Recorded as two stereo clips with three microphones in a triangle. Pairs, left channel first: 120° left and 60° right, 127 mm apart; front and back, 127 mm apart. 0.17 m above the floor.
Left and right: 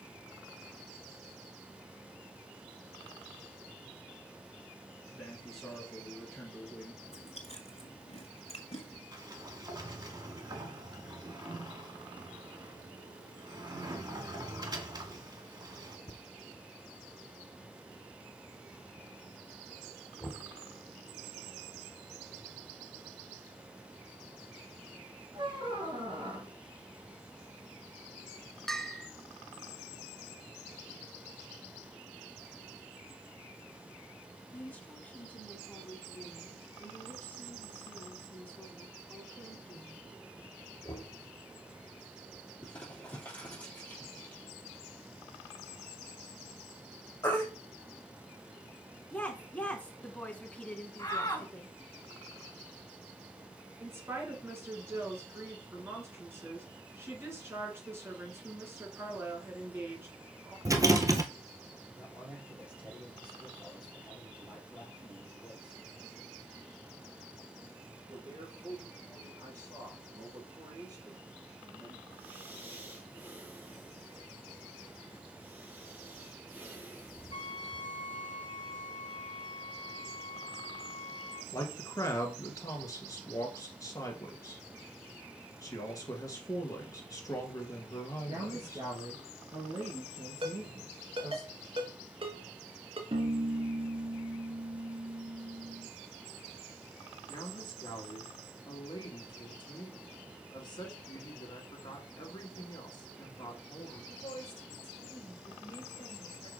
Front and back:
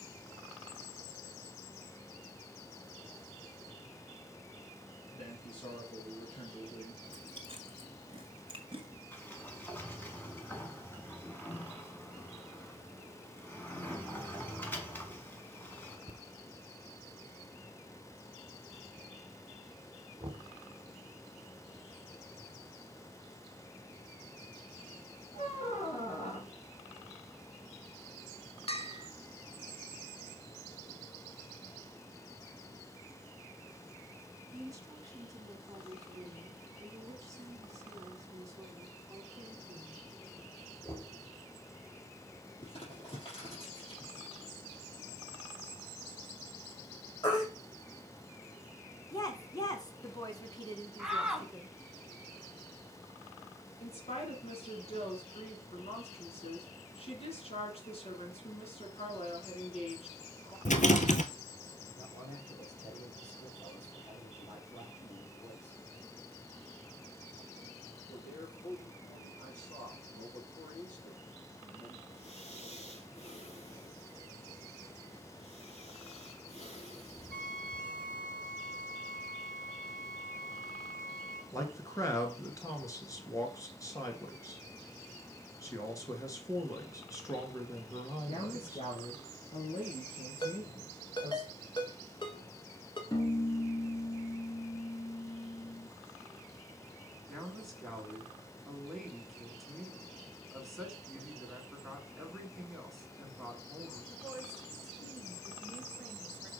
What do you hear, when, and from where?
5.1 s a man speaking: 35° left, 3 m
7.0 s chewing: 140° left, 1.7 m
9.1 s a sliding door: 60° right, 1.5 m
16.1 s a thud: 145° left, 1.0 m
20.2 s knocking: 165° right, 1.0 m
25.3 s a squeak: 10° right, 1.7 m
28.7 s a bell: 30° left, 0.5 m
34.5 s a woman speaking: straight behind, 1.2 m
40.9 s knocking: 60° left, 3 m
42.6 s crumpling: 40° left, 4 m
47.2 s a baby crying: 50° left, 4 m
49.1 s a woman speaking: 45° left, 1.4 m
51.0 s a shout: 100° left, 1.6 m
53.8 s a woman speaking: 5° left, 2.5 m
60.6 s a rattle: straight ahead, 1.0 m
62.0 s a man speaking: 20° left, 4 m
68.1 s a man speaking: straight ahead, 4 m
72.1 s breathing: 10° left, 1.6 m
77.3 s a trumpet: 80° left, 2.0 m
81.5 s a man speaking: 60° left, 2 m
88.3 s a man speaking: 10° right, 3 m
90.4 s a ringtone: 40° right, 1.3 m
93.1 s a piano: 45° right, 1.9 m
97.3 s a man speaking: 90° left, 2 m
104.1 s a woman speaking: 80° left, 2.5 m